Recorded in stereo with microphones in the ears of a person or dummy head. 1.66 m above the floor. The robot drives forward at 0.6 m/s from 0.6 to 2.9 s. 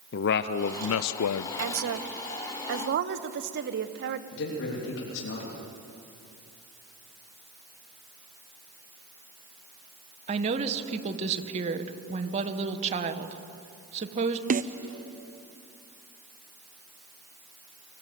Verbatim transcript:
The rattle of Mesquag. And sir, as long as the festivity of Parad... Didn't really think it was notable. I noticed people disappeared when but a little child, supposed...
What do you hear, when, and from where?
0.1 s a man speaking: 55° left (ahead or behind), 0.6 m; by 1.5 s 70° left (ahead or behind), 0.5 m
1.6 s a woman speaking: 65° right (ahead or behind), 0.9 m; by 4.2 s 55° right (ahead or behind), 1.0 m
4.3 s a man speaking: 65° left (ahead or behind), 3 m
10.3 s a woman speaking: 30° right (ahead or behind), 1.3 m
14.5 s a snare drum: 40° right (ahead or behind), 0.7 m